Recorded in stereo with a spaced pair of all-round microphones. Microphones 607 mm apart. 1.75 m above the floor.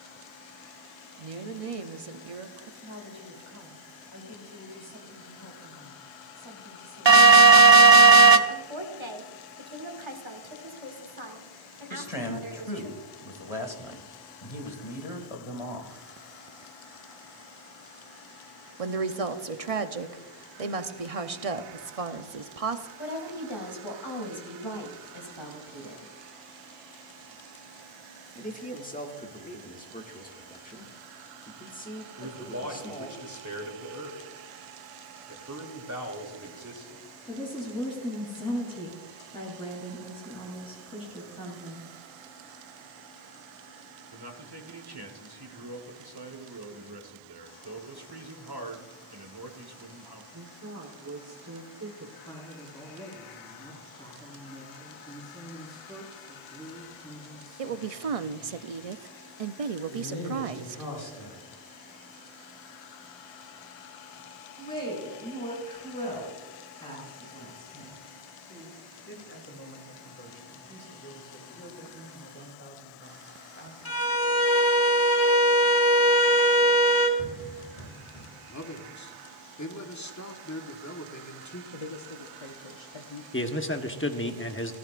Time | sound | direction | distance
1.2 | a woman speaking | 65° right (ahead or behind) | 0.9 m
2.8 | a woman speaking | 45° left (ahead or behind) | 3 m
7.0 | an alarm | 45° right (ahead or behind) | 0.9 m
8.5 | a woman speaking | 50° right (ahead or behind) | 2 m
11.9 | a man speaking | 65° left (ahead or behind) | 2 m
18.8 | a woman speaking | 65° right (ahead or behind) | 1.0 m
23.0 | a woman speaking | 50° left (ahead or behind) | 2.5 m
28.4 | a man speaking | 15° left (ahead or behind) | 1.8 m
32.2 | a man speaking | 30° right (ahead or behind) | 3 m
37.3 | a woman speaking | 10° left (ahead or behind) | 3.5 m
44.1 | a man speaking | 40° right (ahead or behind) | 1.5 m
50.3 | a woman speaking | 30° right (ahead or behind) | 1.5 m
52.2 | a man speaking | 5° left (ahead or behind) | 4 m
57.6 | a woman speaking | 65° right (ahead or behind) | 0.7 m
59.9 | a man speaking | 70° left (ahead or behind) | 6 m
64.6 | a woman speaking | 15° left (ahead or behind) | 5.5 m
68.5 | a man speaking | 20° left (ahead or behind) | 3 m
73.8 | a violin | 35° right (ahead or behind) | 3.5 m
77.2 | tapping | 65° left (ahead or behind) | 7.5 m
78.5 | a man speaking | 30° left (ahead or behind) | 1.5 m
81.7 | a woman speaking | 50° left (ahead or behind) | 0.9 m
83.3 | a man speaking | 20° left (ahead or behind) | 1.1 m